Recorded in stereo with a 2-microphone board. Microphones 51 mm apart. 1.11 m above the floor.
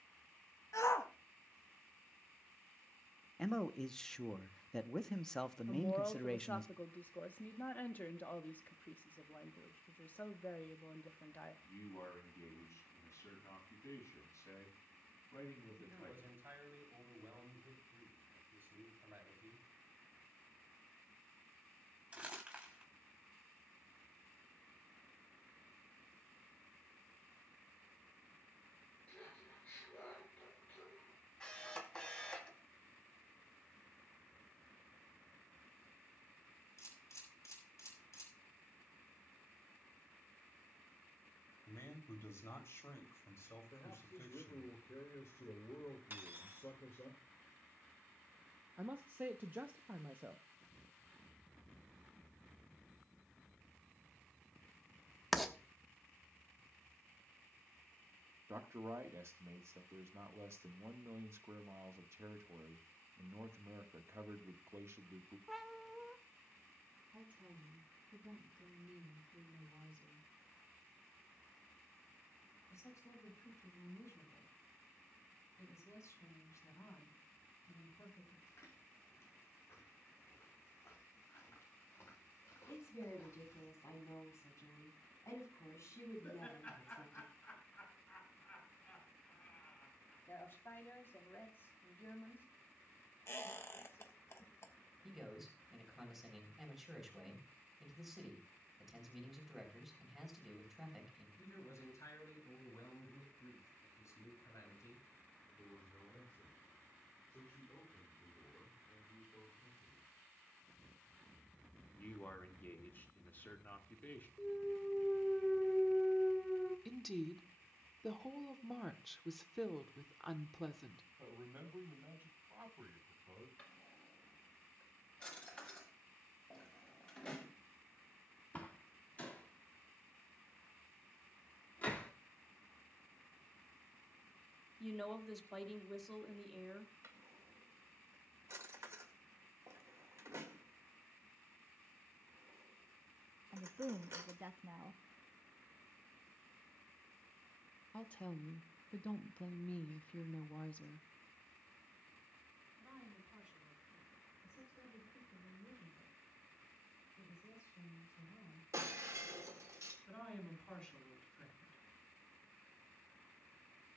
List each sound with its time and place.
0.7 s a shout: 75° left (ahead or behind), 1.1 m
3.4 s a man speaking: 10° left (ahead or behind), 0.7 m
5.7 s a woman speaking: 35° left (ahead or behind), 1.0 m
11.7 s a man speaking: 80° left, 6 m
15.8 s a man speaking: 45° right (ahead or behind), 3 m
22.1 s crumpling: 25° right (ahead or behind), 3 m
29.1 s laughter: 30° left (ahead or behind), 9.5 m
31.4 s a camera shutter: 20° left (ahead or behind), 2.5 m
36.8 s a camera shutter: 90° left, 5 m
41.7 s a man speaking: 65° left (ahead or behind), 2.5 m
43.7 s a man speaking: 75° left (ahead or behind), 2.0 m
46.1 s cutlery clinking: 45° right (ahead or behind), 1.5 m
48.8 s a man speaking: 40° right (ahead or behind), 0.7 m
55.3 s writing: centre (ahead or behind), 1.1 m
58.5 s a man speaking: 60° right (ahead or behind), 1.4 m
65.5 s a cat meowing: centre (ahead or behind), 0.9 m
67.1 s a woman speaking: 25° right (ahead or behind), 5 m
72.7 s a woman speaking: 85° left, 4.5 m
78.5 s footsteps: 70° left (ahead or behind), 5 m; by 83.7 s 50° left (ahead or behind), 7.5 m
82.7 s a woman speaking: 70° left (ahead or behind), 6 m
86.2 s laughter: 30° left (ahead or behind), 7.5 m
90.3 s a woman speaking: 45° left (ahead or behind), 3 m
93.3 s a squeak: 55° left (ahead or behind), 1.4 m
95.0 s a man speaking: 5° right (ahead or behind), 3.5 m
101.4 s a man speaking: 80° left, 7 m
105.5 s a man speaking: 25° left (ahead or behind), 9 m
111.9 s a man speaking: 40° left (ahead or behind), 1.9 m
114.4 s a clunk: 10° left (ahead or behind), 1.2 m
116.8 s a woman speaking: 5° left (ahead or behind), 0.9 m
121.2 s a man speaking: 40° right (ahead or behind), 3.5 m
123.6 s a drawer: 20° left (ahead or behind), 6 m
128.5 s a door slam: 30° left (ahead or behind), 2.0 m
134.8 s a woman speaking: centre (ahead or behind), 1.9 m
137.0 s a drawer: 70° right (ahead or behind), 1.9 m
143.5 s a woman speaking: 45° right (ahead or behind), 0.6 m
147.9 s a woman speaking: 30° left (ahead or behind), 0.7 m
152.8 s a woman speaking: 20° right (ahead or behind), 5.5 m
154.4 s a woman speaking: 75° left (ahead or behind), 4 m
158.7 s breaking glass: 85° right, 3.5 m
160.1 s a woman speaking: 20° left (ahead or behind), 6.5 m